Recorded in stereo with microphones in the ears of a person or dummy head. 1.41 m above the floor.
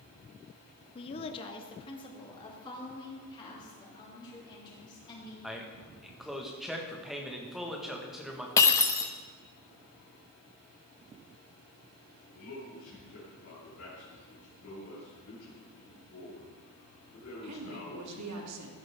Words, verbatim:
We eulogize the principle of following past the untrue entries and the... I enclose check for payment in full and shall consider my... What's the accent?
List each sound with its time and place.
0.9 s a woman speaking: 30° left (ahead or behind), 0.7 m; by 5.3 s 25° left (ahead or behind), 5 m
5.4 s a man speaking: centre (ahead or behind), 1.6 m
8.6 s breaking glass: 20° left (ahead or behind), 0.8 m
12.3 s a man speaking: 65° left (ahead or behind), 5 m
17.4 s a woman speaking: 85° right, 2.5 m